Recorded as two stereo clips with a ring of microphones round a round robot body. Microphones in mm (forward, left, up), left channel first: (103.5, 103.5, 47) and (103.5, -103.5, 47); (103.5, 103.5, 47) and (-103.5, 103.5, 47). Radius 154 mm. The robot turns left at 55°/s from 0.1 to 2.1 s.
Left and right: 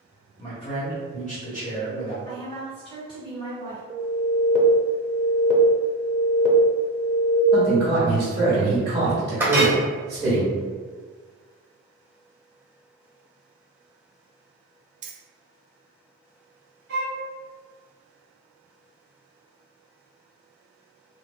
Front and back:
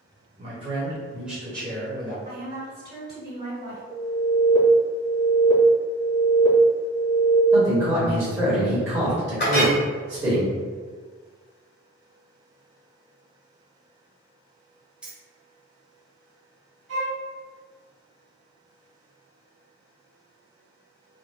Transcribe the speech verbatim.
My friend reached the chair without... I have asked her to be my wife. Something caught in his throat and he coughed to clear it, spitting.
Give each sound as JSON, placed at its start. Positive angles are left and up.
{"t": 0.4, "sound": "a man speaking", "azimuth_deg": 145, "distance_m": 1.4}
{"t": 2.2, "sound": "a woman speaking", "azimuth_deg": 145, "distance_m": 1.7}
{"t": 3.9, "sound": "an alarm", "azimuth_deg": -50, "distance_m": 0.8}
{"t": 7.5, "sound": "a man speaking", "azimuth_deg": -130, "distance_m": 1.3}
{"t": 9.4, "sound": "a clink", "azimuth_deg": -10, "distance_m": 1.2}
{"t": 15.0, "sound": "keys jangling", "azimuth_deg": -95, "distance_m": 0.6}
{"t": 16.9, "sound": "a violin", "azimuth_deg": -140, "distance_m": 0.8}